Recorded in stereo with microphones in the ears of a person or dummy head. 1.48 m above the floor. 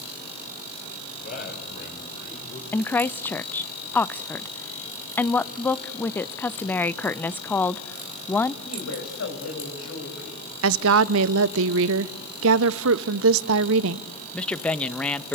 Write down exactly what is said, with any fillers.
in Christ Church, Oxford, and what the book with its customary curtness called one. As God may let thee, reader, gather fruit from this thy reading. Mister Benyon ran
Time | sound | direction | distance
1.2 | a man speaking | 50° left (ahead or behind) | 7.5 m
2.7 | a woman speaking | 5° left (ahead or behind) | 0.6 m
8.6 | a woman speaking | 75° left (ahead or behind) | 7 m
10.6 | a woman speaking | 70° right (ahead or behind) | 1.0 m
14.3 | a man speaking | 10° left (ahead or behind) | 1.2 m